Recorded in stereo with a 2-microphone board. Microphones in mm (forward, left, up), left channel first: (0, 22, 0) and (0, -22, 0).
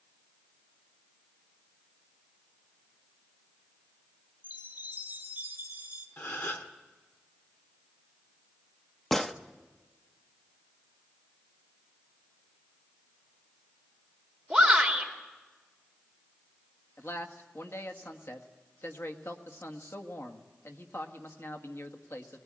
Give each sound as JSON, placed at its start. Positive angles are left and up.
{"t": 4.4, "sound": "a chime", "side_deg": -35, "distance_m": 3.0}
{"t": 6.2, "sound": "a gasp", "side_deg": 55, "distance_m": 1.6}
{"t": 9.1, "sound": "a gunshot", "side_deg": 10, "distance_m": 0.7}
{"t": 14.5, "sound": "a shout", "side_deg": -10, "distance_m": 4.0}
{"t": 17.0, "sound": "a man speaking", "side_deg": 65, "distance_m": 1.6}